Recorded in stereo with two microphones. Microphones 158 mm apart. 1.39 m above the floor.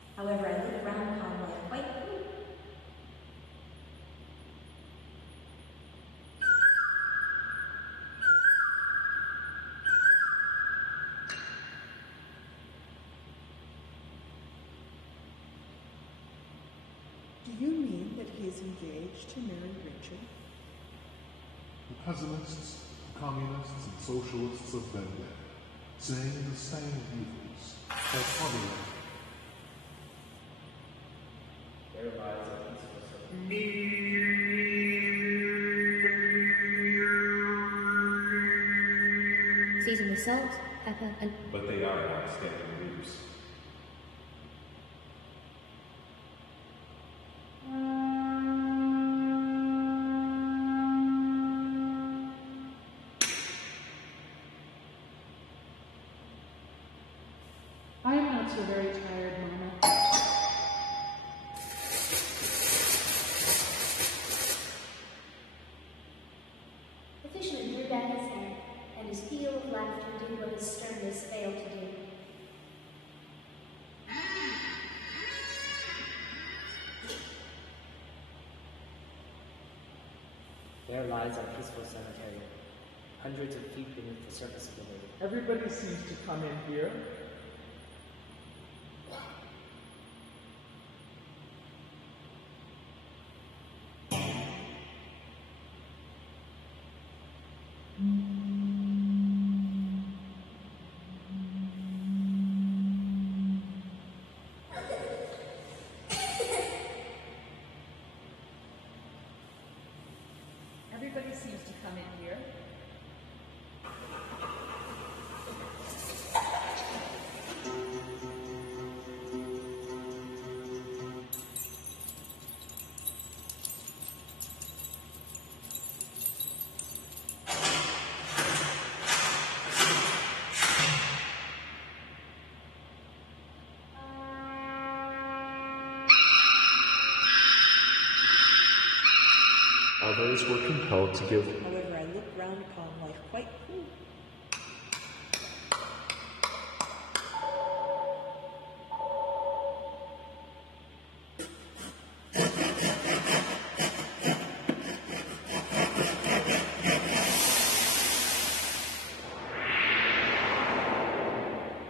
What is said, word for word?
However, I look around upon life quite Do you mean that he is engaged to marry Richard? The pessimists, communists, and socialists have been dead, saying the same evils, but otherwise. There lies a peaceful circle. Season with salt, pepper, and... But they are outstanding leaders. I am not so very tired, Mama. The fisherman threw back his head, and his peal of laughter did what his sternness failed to do. There lies our peaceful cemetery, hundreds of feet beneath the surface of the lake. Everybody seems to come in here. Everybody seems to come in here. Others were compelled to give. However, I look round upon life quite cool.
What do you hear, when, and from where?
0.2 s a woman speaking: 10° right (ahead or behind), 4.5 m
6.4 s a bird: 45° right (ahead or behind), 0.8 m
11.3 s dishes clattering: 20° right (ahead or behind), 4 m
17.4 s a woman speaking: 50° left (ahead or behind), 0.8 m
21.9 s a man speaking: 25° left (ahead or behind), 0.8 m
27.9 s a dropped coin: 15° left (ahead or behind), 4.5 m
31.9 s a man speaking: 10° right (ahead or behind), 2.5 m
33.3 s singing: 40° left (ahead or behind), 1.7 m
39.8 s a woman speaking: 60° right (ahead or behind), 0.6 m
41.4 s a man speaking: 55° left (ahead or behind), 2.5 m
47.6 s a flute: 35° right (ahead or behind), 1.8 m
53.2 s breaking glass: 35° right (ahead or behind), 1.3 m
58.0 s a woman speaking: 70° right (ahead or behind), 0.7 m
59.8 s a doorbell: 35° left (ahead or behind), 1.3 m
61.6 s tearing paper: 70° right (ahead or behind), 1.0 m
67.2 s a woman speaking: 35° left (ahead or behind), 3 m
74.1 s a squeak: 75° left (ahead or behind), 1.2 m
77.0 s a microwave: 80° right, 1.7 m
80.9 s a man speaking: 40° left (ahead or behind), 1.0 m
85.2 s a woman speaking: 55° right (ahead or behind), 0.7 m
89.1 s whispering: 25° left (ahead or behind), 0.8 m
94.1 s a clunk: 80° right, 3 m
98.0 s a pop: 10° right (ahead or behind), 1.2 m
104.7 s a cough: 15° right (ahead or behind), 1.5 m
110.9 s a woman speaking: 65° right (ahead or behind), 0.9 m
113.8 s breathing: 60° left (ahead or behind), 2.5 m
117.6 s a guitar: 20° right (ahead or behind), 0.8 m
121.3 s keys jangling: 30° left (ahead or behind), 0.5 m
127.5 s scissors: 5° left (ahead or behind), 3.5 m
133.9 s a trumpet: 5° left (ahead or behind), 4.5 m
136.1 s a scream: 30° right (ahead or behind), 0.7 m
140.0 s a man speaking: 20° right (ahead or behind), 0.7 m
141.6 s a woman speaking: 55° right (ahead or behind), 0.6 m
144.5 s a clap: 60° right (ahead or behind), 0.6 m
147.3 s a phone ringing: 35° right (ahead or behind), 1.9 m
151.4 s sawing: 60° right (ahead or behind), 0.6 m
157.2 s frying: 50° left (ahead or behind), 1.2 m
159.1 s a whoosh: 10° left (ahead or behind), 4.5 m